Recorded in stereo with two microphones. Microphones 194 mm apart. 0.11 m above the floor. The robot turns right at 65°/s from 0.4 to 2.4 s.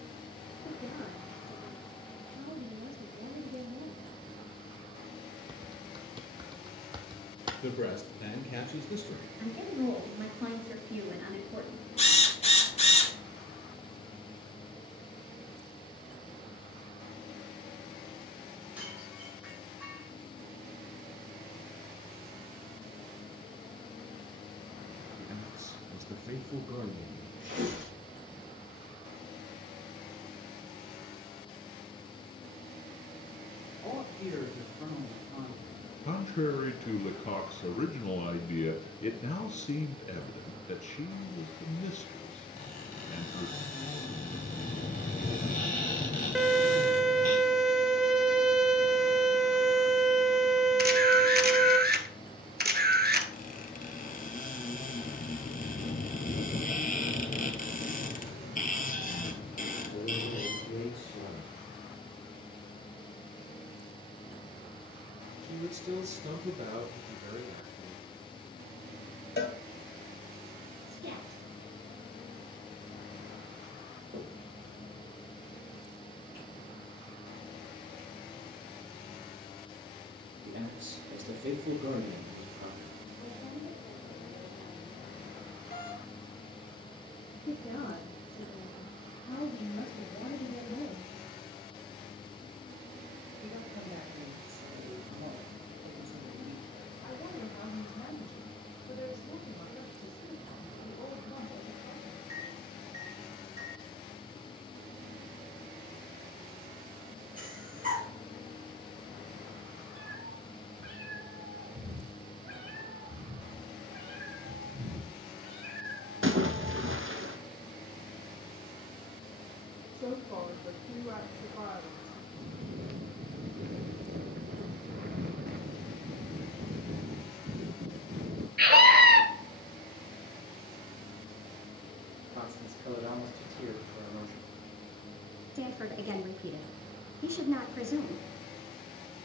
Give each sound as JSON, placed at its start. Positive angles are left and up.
{"t": 0.6, "sound": "a woman speaking", "azimuth_deg": 135, "distance_m": 2.5}
{"t": 5.5, "sound": "typing on a keyboard", "side_deg": -25, "distance_m": 0.9}
{"t": 7.6, "sound": "a man speaking", "side_deg": 50, "distance_m": 2.0}
{"t": 9.4, "sound": "a woman speaking", "side_deg": -10, "distance_m": 2.5}
{"t": 12.0, "sound": "a drill", "side_deg": 30, "distance_m": 1.5}
{"t": 18.8, "sound": "dishes clattering", "side_deg": -5, "distance_m": 4.0}
{"t": 25.2, "sound": "a man speaking", "side_deg": -15, "distance_m": 1.6}
{"t": 27.4, "sound": "tearing paper", "side_deg": -65, "distance_m": 4.0}
{"t": 33.8, "sound": "a man speaking", "side_deg": 10, "distance_m": 3.5}
{"t": 36.0, "sound": "a man speaking", "side_deg": 35, "distance_m": 1.4}
{"t": 42.6, "sound": "a squeak", "side_deg": 35, "distance_m": 3.5}
{"t": 46.4, "sound": "a violin", "side_deg": -5, "distance_m": 0.8}
{"t": 50.8, "sound": "a camera shutter", "side_deg": -50, "distance_m": 0.9}
{"t": 53.3, "sound": "a squeak", "side_deg": 40, "distance_m": 1.2}
{"t": 59.9, "sound": "a man speaking", "side_deg": 50, "distance_m": 2.5}
{"t": 65.4, "sound": "a man speaking", "side_deg": -35, "distance_m": 1.6}
{"t": 69.4, "sound": "a cowbell", "side_deg": 55, "distance_m": 1.2}
{"t": 70.9, "sound": "a woman speaking", "side_deg": -55, "distance_m": 3.5}
{"t": 74.1, "sound": "a finger snap", "side_deg": -50, "distance_m": 4.0}
{"t": 80.4, "sound": "a man speaking", "side_deg": -70, "distance_m": 4.0}
{"t": 83.2, "sound": "a woman speaking", "side_deg": 30, "distance_m": 3.5}
{"t": 85.7, "sound": "a doorbell", "side_deg": 45, "distance_m": 2.5}
{"t": 87.5, "sound": "a woman speaking", "side_deg": 25, "distance_m": 4.0}
{"t": 93.3, "sound": "a woman speaking", "side_deg": -50, "distance_m": 4.0}
{"t": 97.0, "sound": "a woman speaking", "side_deg": 30, "distance_m": 4.0}
{"t": 102.3, "sound": "a microwave", "side_deg": 30, "distance_m": 3.5}
{"t": 107.4, "sound": "breathing", "side_deg": -40, "distance_m": 3.0}
{"t": 110.0, "sound": "a cat meowing", "side_deg": -55, "distance_m": 3.5}
{"t": 116.2, "sound": "a splash", "side_deg": -75, "distance_m": 0.9}
{"t": 119.9, "sound": "a woman speaking", "side_deg": -5, "distance_m": 3.5}
{"t": 122.3, "sound": "snoring", "side_deg": -55, "distance_m": 0.6}
{"t": 128.6, "sound": "a scream", "side_deg": -50, "distance_m": 2.0}
{"t": 132.3, "sound": "a man speaking", "side_deg": -40, "distance_m": 4.5}
{"t": 135.6, "sound": "a woman speaking", "side_deg": -15, "distance_m": 1.3}